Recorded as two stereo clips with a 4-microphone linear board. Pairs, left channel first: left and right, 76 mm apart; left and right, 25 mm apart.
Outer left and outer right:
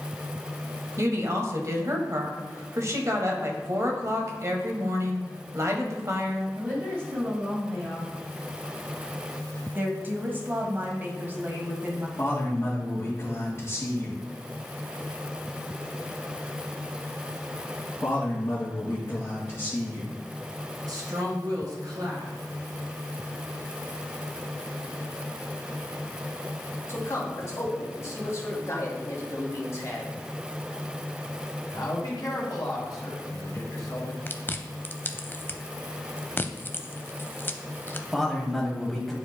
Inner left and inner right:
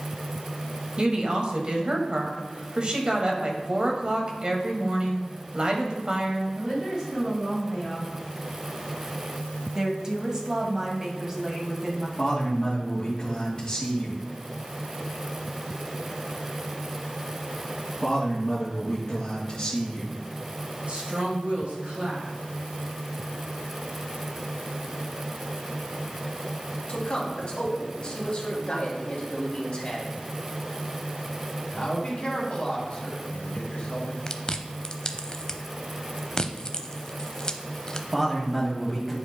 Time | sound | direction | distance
1.0 | a woman speaking | 40° right (ahead or behind) | 1.1 m
6.5 | a woman speaking | 30° right (ahead or behind) | 2 m
9.8 | a woman speaking | 25° right (ahead or behind) | 1.4 m
12.2 | a man speaking | 35° left (ahead or behind) | 2.5 m
18.0 | a man speaking | 30° left (ahead or behind) | 2 m
20.9 | a woman speaking | 60° right (ahead or behind) | 3 m
26.9 | a man speaking | 40° left (ahead or behind) | 2.5 m
31.7 | a man speaking | 55° left (ahead or behind) | 2 m
34.3 | chewing | 30° left (ahead or behind) | 0.5 m
38.1 | a man speaking | 5° left (ahead or behind) | 1.7 m